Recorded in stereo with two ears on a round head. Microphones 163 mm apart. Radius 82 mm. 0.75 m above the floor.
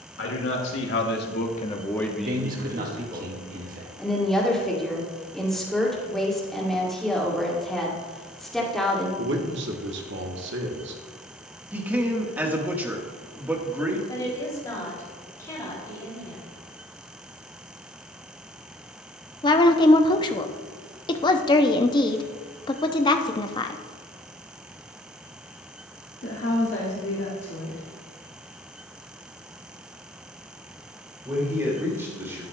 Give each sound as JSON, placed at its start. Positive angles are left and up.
{"t": 0.2, "sound": "a man speaking", "side_deg": 70, "distance_m": 2.0}
{"t": 2.2, "sound": "a man speaking", "side_deg": -45, "distance_m": 1.7}
{"t": 4.0, "sound": "a woman speaking", "side_deg": 5, "distance_m": 2.0}
{"t": 9.2, "sound": "a man speaking", "side_deg": -65, "distance_m": 1.4}
{"t": 11.7, "sound": "a man speaking", "side_deg": -10, "distance_m": 1.5}
{"t": 14.1, "sound": "a woman speaking", "side_deg": 20, "distance_m": 3.5}
{"t": 19.4, "sound": "a woman speaking", "side_deg": 25, "distance_m": 0.7}
{"t": 26.2, "sound": "a woman speaking", "side_deg": 65, "distance_m": 2.0}
{"t": 31.2, "sound": "a man speaking", "side_deg": -15, "distance_m": 2.5}